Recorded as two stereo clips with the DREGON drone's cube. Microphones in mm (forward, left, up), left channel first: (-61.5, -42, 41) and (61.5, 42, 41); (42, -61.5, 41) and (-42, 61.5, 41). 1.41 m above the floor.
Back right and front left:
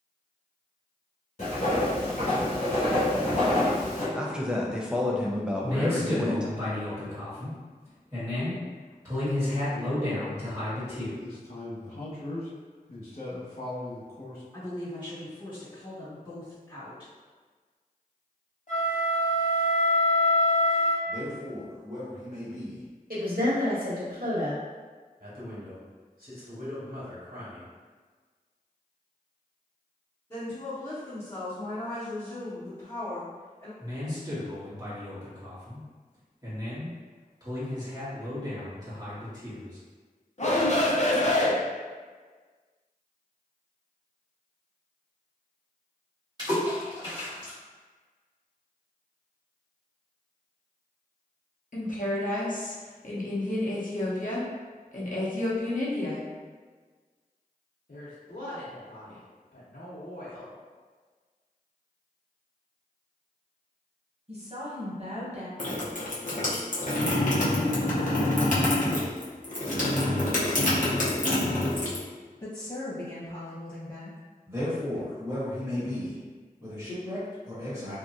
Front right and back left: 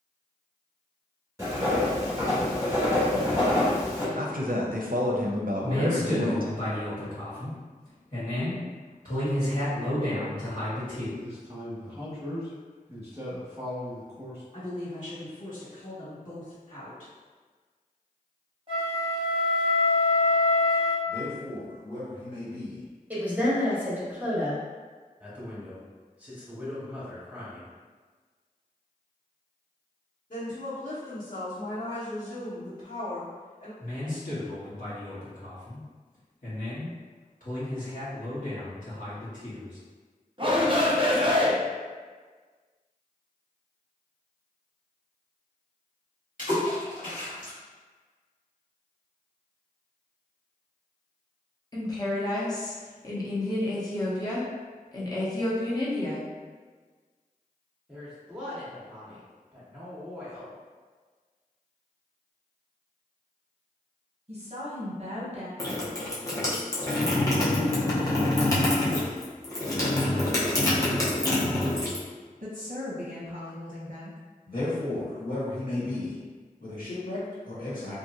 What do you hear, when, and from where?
1.4 s writing: 170° right, 1.2 m
4.2 s a man speaking: 120° left, 0.5 m
5.6 s a man speaking: 30° right, 1.6 m
11.2 s a man speaking: 165° right, 1.1 m
14.5 s a woman speaking: 90° right, 1.8 m
18.7 s a flute: straight behind, 0.8 m
21.1 s a man speaking: straight ahead, 1.3 m
23.1 s a woman speaking: 45° left, 1.0 m
25.2 s a man speaking: 45° left, 1.4 m
30.3 s a woman speaking: 85° right, 1.5 m
33.8 s a man speaking: 30° right, 1.4 m
40.4 s a shout: 175° left, 0.7 m
46.4 s a splash: 25° right, 1.8 m
51.7 s a woman speaking: 120° right, 0.8 m
57.9 s a woman speaking: 155° right, 0.8 m
64.3 s a woman speaking: 80° left, 0.7 m
65.6 s dripping: 120° right, 0.7 m
72.4 s a woman speaking: 150° left, 0.6 m
74.5 s a man speaking: 35° right, 1.6 m